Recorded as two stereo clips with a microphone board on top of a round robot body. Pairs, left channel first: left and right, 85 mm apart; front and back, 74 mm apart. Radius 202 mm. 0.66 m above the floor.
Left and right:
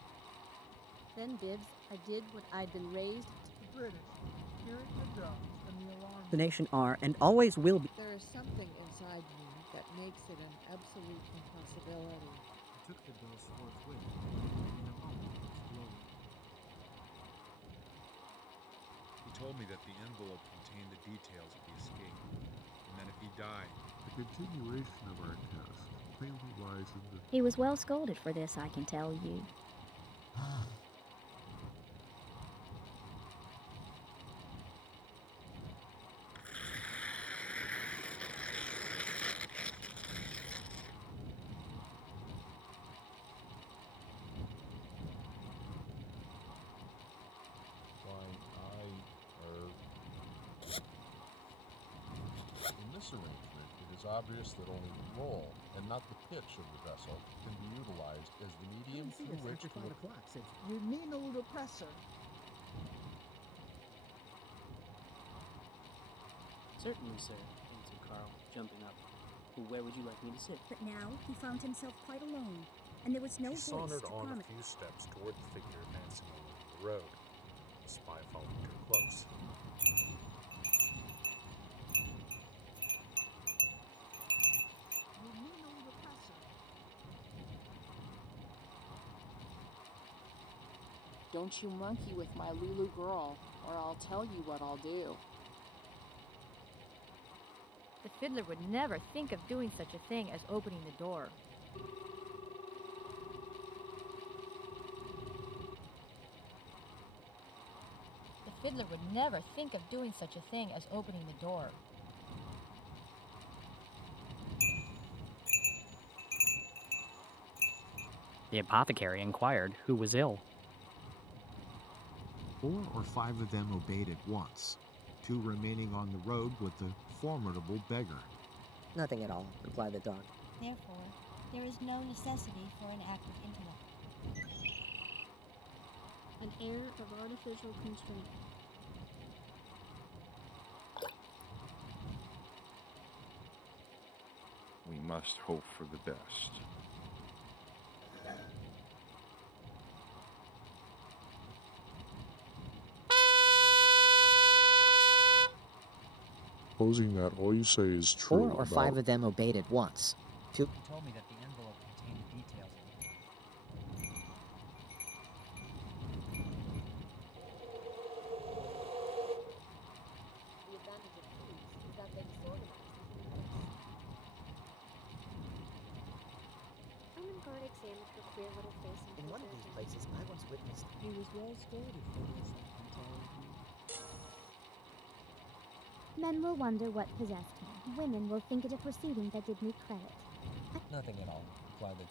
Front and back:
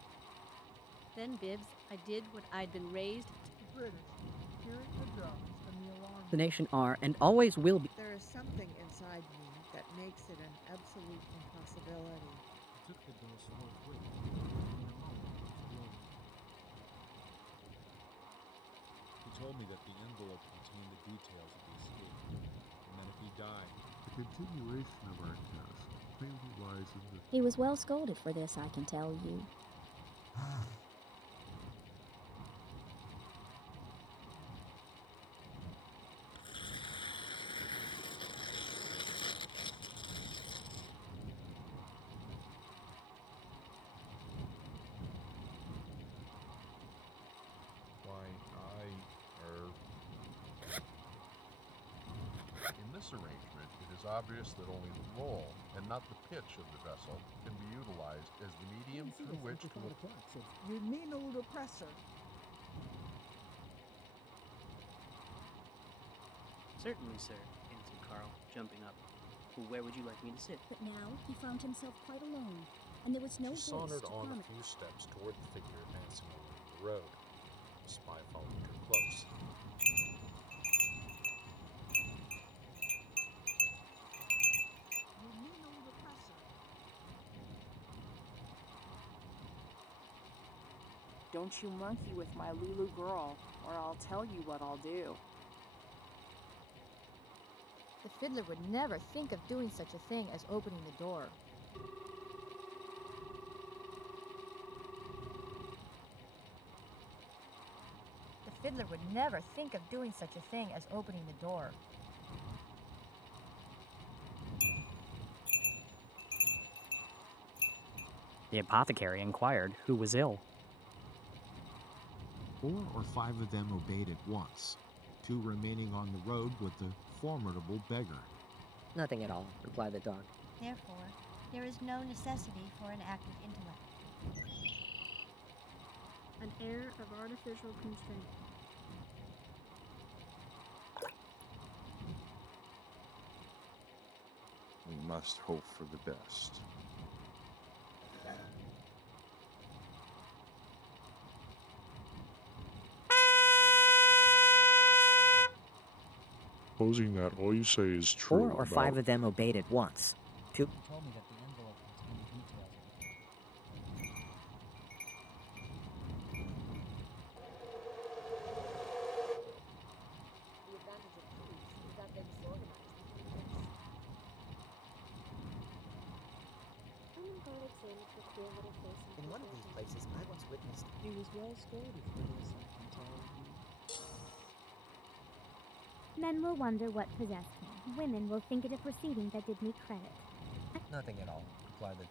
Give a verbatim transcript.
Then, Bibbs, I did what I'd been raised to do. The British hear the drums and the alarm. The nation are and always will be. There is something inside me that makes it an absolute impossibility. I took the dose forthwith. In a moment, it exploded. He told me that the envelope contained the details of the escape, and that if he died... The continuation of our task plainly lies in the... He was well scolded for this, I can tell you. Arrangement, it is obvious that only the roll and not the pitch of the vessel can be utilized as the medium through which to the clock says you need a little pressure. Certainly, sir, answered Carl, jumping up. Well, where would you like me to sit? But now he found himself quite alone, and there was no he voice to on comment. A few steps toward the figure advancing along the road. The spy followed her close. Don't you monkey with my Lulu girl, or I'll tell you what I'll do. The fiddler would never think of doing such a thing as opening the door. The fiddler would never think of doing such a thing as opening the door. The apothecary inquired who was ill. Four or five of them obeyed at once, two remaining on the road with the formidable beggar. Nothing at all, replied the dog. Therefore, there is no necessity for an active intellect. An air of artificial constraint. We must hope for the best. Supposing that all you say is true. Four or about... five of them obeyed at once. Two. He told me that the envelope contained details of it. The advantage of police is that they disorganize the universe. Ermengarde examined her queer little face. In one of these places, I once witnessed. He was well scolded for this, I can tell you. Men will wonder what possessed me. Women will think it a proceeding that did me credit. Nothing at all, replied the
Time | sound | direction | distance
1.2 | a woman speaking | 80° right | ?
3.6 | a woman speaking | 40° left | ?
6.3 | a man speaking | 130° right | ?
8.0 | a woman speaking | 55° left | ?
12.7 | a man speaking | 30° left | ?
19.2 | a man speaking | straight ahead | ?
24.1 | a man speaking | 40° left | ?
27.3 | a woman speaking | 165° right | ?
30.3 | a phone buzzing | 50° left | ?
36.4 | tearing paper | 15° left | ?
48.0 | a man speaking | 90° left | ?
50.6 | a zipper | 110° left | ?
52.8 | a man speaking | 100° left | ?
58.9 | a man speaking | 5° left | ?
60.6 | a woman speaking | 50° left | ?
66.8 | a man speaking | 75° left | ?
70.7 | a woman speaking | 25° left | ?
73.4 | a man speaking | 145° right | ?
78.9 | a bell | 75° right | ?
85.2 | a woman speaking | 50° left | ?
91.3 | a woman speaking | 60° left | ?
98.0 | a woman speaking | 20° right | ?
101.8 | a ringtone | 80° left | ?
108.5 | a woman speaking | 120° left | ?
114.6 | a bell | 25° left | ?
118.5 | a man speaking | 150° right | ?
122.6 | a man speaking | 40° left | ?
128.9 | a man speaking | 110° right | ?
130.6 | a woman speaking | 95° left | ?
134.3 | a bird | 25° right | ?
136.4 | a woman speaking | 65° left | ?
141.0 | dripping | 60° left | ?
144.8 | a man speaking | 160° left | ?
148.0 | dishes clattering | 40° left | ?
153.1 | a trumpet | 60° right | ?
156.8 | a man speaking | 70° left | ?
158.3 | a man speaking | 60° right | ?
160.8 | a man speaking | straight ahead | ?
163.0 | a bell | 75° left | ?
167.4 | a whoosh | 85° right | ?
170.6 | a woman speaking | 135° left | ?
177.2 | a woman speaking | straight behind | ?
179.2 | a man speaking | 45° right | ?
181.0 | a woman speaking | 90° left | ?
183.9 | a chime | 20° right | ?
186.2 | a woman speaking | 65° right | ?
190.9 | a man speaking | 90° left | ?